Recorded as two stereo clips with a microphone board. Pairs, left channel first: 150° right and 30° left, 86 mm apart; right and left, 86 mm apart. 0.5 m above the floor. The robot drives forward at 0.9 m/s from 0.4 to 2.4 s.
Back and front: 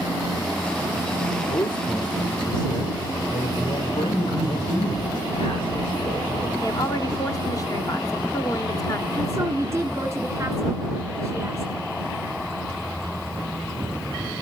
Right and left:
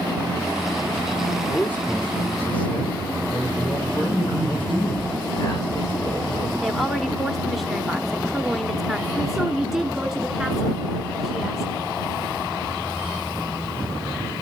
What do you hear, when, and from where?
1.5 s a man speaking: 145° right, 1.0 m; by 5.0 s 165° right, 1.6 m
4.0 s a man speaking: 135° right, 7 m
6.6 s a woman speaking: straight behind, 1.1 m
9.2 s a woman speaking: straight ahead, 1.5 m